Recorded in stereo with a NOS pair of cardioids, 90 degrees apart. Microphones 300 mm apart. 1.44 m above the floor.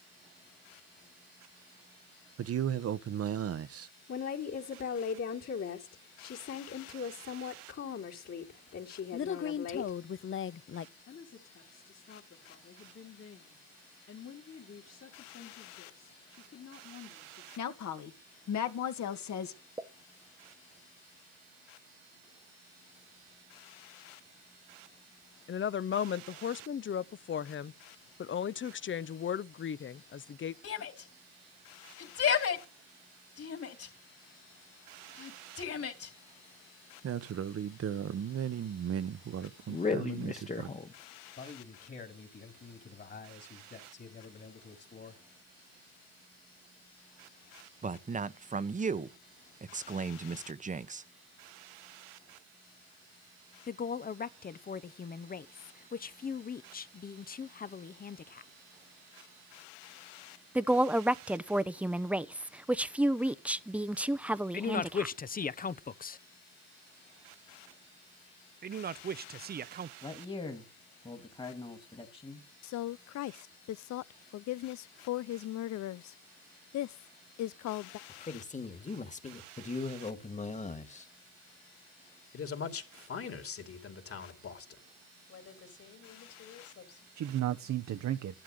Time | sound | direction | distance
2.4 | a man speaking | 50° right | 0.9 m
4.1 | a woman speaking | 55° left | 3.5 m
9.1 | a woman speaking | 45° left | 0.7 m
11.1 | a woman speaking | 45° left | 2.5 m
17.6 | a woman speaking | 65° left | 2 m
19.8 | a pop | 10° right | 1.2 m
25.5 | a woman speaking | 40° left | 0.7 m
30.6 | a shout | 50° left | 3.5 m
37.0 | a man speaking | 55° right | 1.1 m
39.7 | a man speaking | 25° left | 1.2 m
41.4 | a man speaking | 35° left | 2.5 m
47.8 | a man speaking | 25° right | 1.0 m
53.7 | a woman speaking | 30° left | 0.8 m
60.5 | a woman speaking | 5° right | 0.7 m
64.5 | a man speaking | 30° left | 0.8 m
68.6 | a man speaking | 35° right | 0.6 m
70.0 | a man speaking | 15° left | 2.0 m
72.6 | a woman speaking | 65° left | 0.5 m
78.1 | a woman speaking | 25° left | 1.9 m
79.6 | a man speaking | 25° left | 2 m
82.3 | a man speaking | 50° left | 3 m
85.3 | a woman speaking | 50° left | 3.5 m
87.2 | a man speaking | 70° right | 1.0 m